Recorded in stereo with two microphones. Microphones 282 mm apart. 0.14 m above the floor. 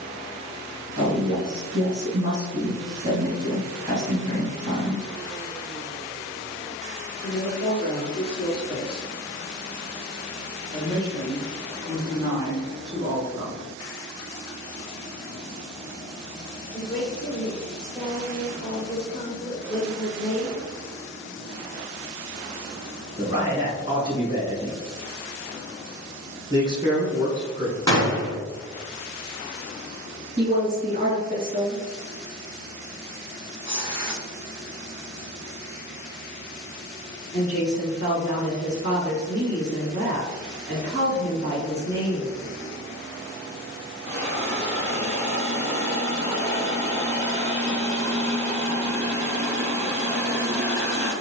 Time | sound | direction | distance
1.0 | a woman speaking | 30° right (ahead or behind) | 1.8 m
7.2 | a woman speaking | 20° left (ahead or behind) | 1.7 m
10.7 | a woman speaking | 15° right (ahead or behind) | 1.4 m
16.7 | a woman speaking | 25° left (ahead or behind) | 1.4 m
23.2 | a man speaking | 15° right (ahead or behind) | 1.4 m
26.5 | a man speaking | 15° right (ahead or behind) | 1.1 m
27.9 | a gunshot | 15° left (ahead or behind) | 1.0 m
30.4 | a woman speaking | 30° right (ahead or behind) | 1.9 m
33.6 | tearing paper | 20° right (ahead or behind) | 0.9 m
37.3 | a woman speaking | 35° left (ahead or behind) | 1.3 m
44.1 | a hiss | 25° right (ahead or behind) | 1.0 m